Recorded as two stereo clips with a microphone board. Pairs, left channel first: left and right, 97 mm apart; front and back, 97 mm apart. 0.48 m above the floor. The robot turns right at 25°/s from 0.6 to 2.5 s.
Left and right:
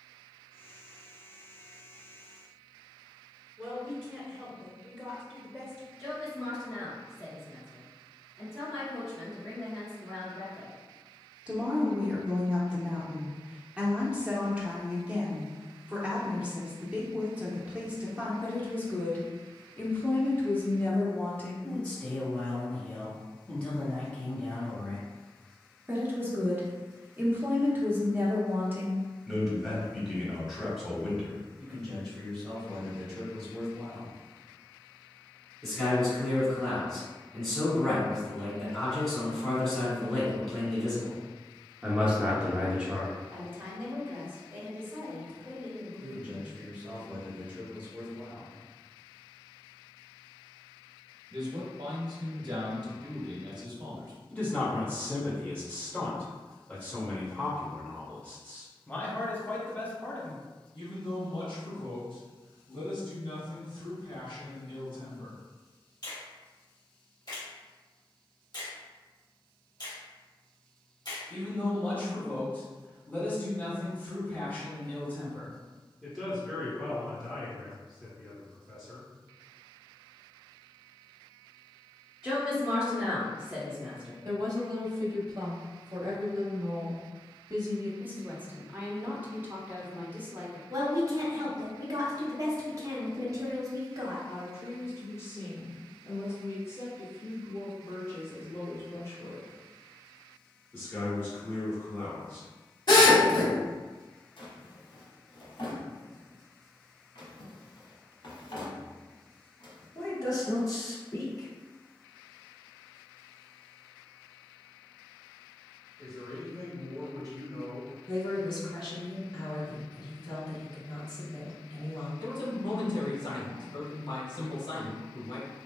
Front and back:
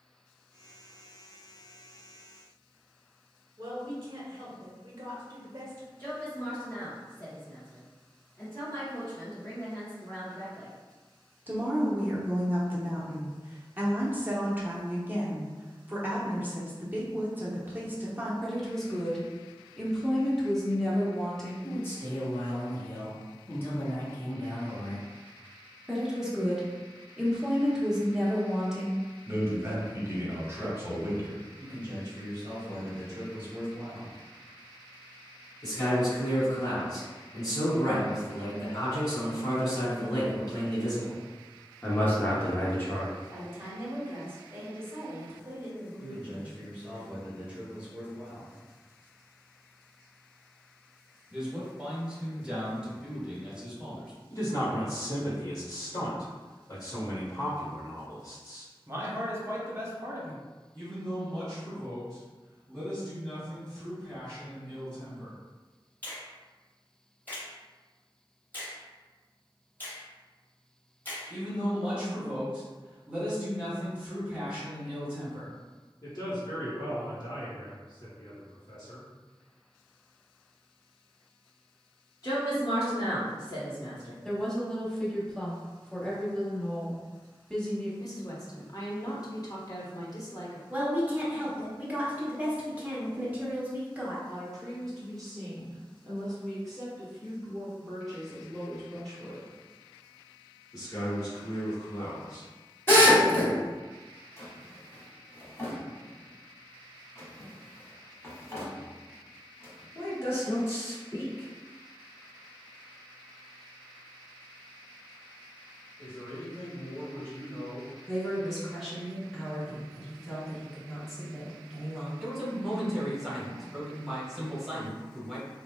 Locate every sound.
3.6 s a woman speaking: 155° right, 0.8 m
6.0 s a woman speaking: 45° left, 1.5 m
11.5 s a woman speaking: 145° right, 0.8 m
18.4 s a woman speaking: 80° left, 0.7 m
21.6 s a man speaking: 25° left, 1.1 m
25.9 s a woman speaking: 110° right, 0.8 m
29.3 s a man speaking: 175° right, 1.2 m
31.6 s a man speaking: 160° right, 1.1 m
35.6 s a man speaking: 10° left, 1.8 m
41.8 s a man speaking: 30° right, 0.7 m
43.3 s a woman speaking: 140° right, 1.1 m
46.0 s a man speaking: 130° right, 1.3 m
51.3 s a man speaking: 105° right, 1.3 m
54.3 s a man speaking: 25° left, 1.5 m
58.9 s a man speaking: 150° left, 0.9 m
60.7 s a man speaking: 85° left, 1.6 m
66.0 s a finger snap: 65° left, 1.8 m
71.3 s a man speaking: 125° left, 1.3 m
76.0 s a man speaking: straight ahead, 1.0 m
82.2 s a woman speaking: 5° right, 1.0 m
84.2 s a woman speaking: 80° right, 1.0 m
88.0 s a woman speaking: 25° right, 1.0 m
90.7 s a woman speaking: 115° right, 0.9 m
94.2 s a woman speaking: 80° left, 1.1 m
100.7 s a man speaking: 30° left, 1.3 m
102.9 s a drill: 60° left, 1.6 m
104.4 s a drawer: 60° left, 1.2 m
110.0 s a woman speaking: 50° left, 1.4 m
116.0 s a man speaking: 70° right, 1.6 m
118.1 s a woman speaking: 90° left, 1.6 m
122.2 s a man speaking: 95° left, 1.1 m